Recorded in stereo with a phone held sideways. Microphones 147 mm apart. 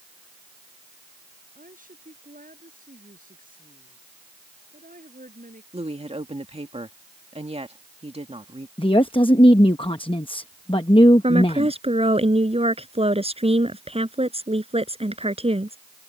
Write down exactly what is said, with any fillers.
I should be glad to see you succeed, but I have heard many... Louis had opened the paper, and yet he did not read. The Earth doesn't need new continents, but new From men. From a press bureau in New York flowed a stream of pamphlets, leaflets, and cartoons.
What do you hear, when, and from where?
1.6 s a woman speaking: 70° right (ahead or behind)
5.7 s a woman speaking: 45° right (ahead or behind)
8.8 s a woman speaking: 35° left (ahead or behind)
11.2 s a woman speaking: 40° right (ahead or behind)